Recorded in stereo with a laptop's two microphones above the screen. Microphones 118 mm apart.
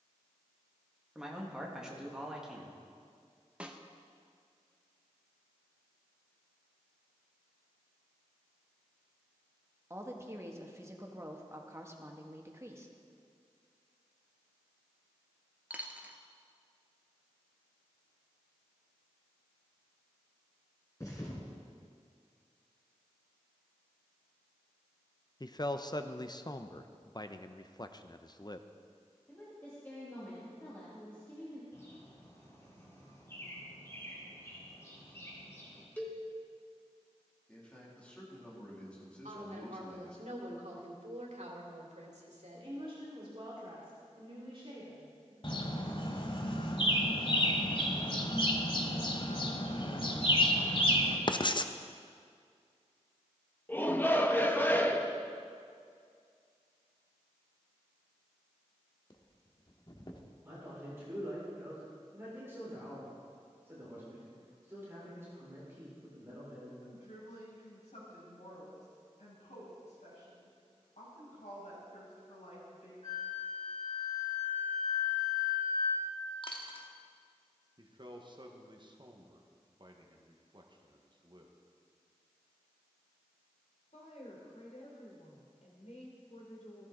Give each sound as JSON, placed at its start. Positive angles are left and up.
{"t": 1.1, "sound": "a man speaking", "side_deg": -5, "distance_m": 1.4}
{"t": 3.6, "sound": "a snare drum", "side_deg": -10, "distance_m": 0.9}
{"t": 9.9, "sound": "a woman speaking", "side_deg": -25, "distance_m": 1.6}
{"t": 15.7, "sound": "a dropped coin", "side_deg": -15, "distance_m": 1.2}
{"t": 21.0, "sound": "a thud", "side_deg": 25, "distance_m": 3.0}
{"t": 25.4, "sound": "a man speaking", "side_deg": 35, "distance_m": 0.6}
{"t": 29.3, "sound": "a woman speaking", "side_deg": 20, "distance_m": 2.0}
{"t": 31.7, "sound": "a bird", "side_deg": 25, "distance_m": 1.7}
{"t": 36.0, "sound": "a cowbell", "side_deg": 10, "distance_m": 2.0}
{"t": 37.5, "sound": "a man speaking", "side_deg": 10, "distance_m": 2.5}
{"t": 39.2, "sound": "a woman speaking", "side_deg": -75, "distance_m": 2.5}
{"t": 42.5, "sound": "a woman speaking", "side_deg": -50, "distance_m": 2.0}
{"t": 45.4, "sound": "a bird", "side_deg": 45, "distance_m": 1.0}
{"t": 51.3, "sound": "writing", "side_deg": 40, "distance_m": 0.5}
{"t": 53.7, "sound": "a shout", "side_deg": 15, "distance_m": 1.2}
{"t": 59.1, "sound": "breathing", "side_deg": 40, "distance_m": 1.3}
{"t": 60.5, "sound": "a man speaking", "side_deg": -20, "distance_m": 3.5}
{"t": 66.8, "sound": "a woman speaking", "side_deg": 75, "distance_m": 5.5}
{"t": 73.0, "sound": "a flute", "side_deg": 85, "distance_m": 5.5}
{"t": 76.4, "sound": "a dropped coin", "side_deg": 45, "distance_m": 0.9}
{"t": 77.8, "sound": "a man speaking", "side_deg": -40, "distance_m": 1.1}
{"t": 83.9, "sound": "a woman speaking", "side_deg": 75, "distance_m": 3.0}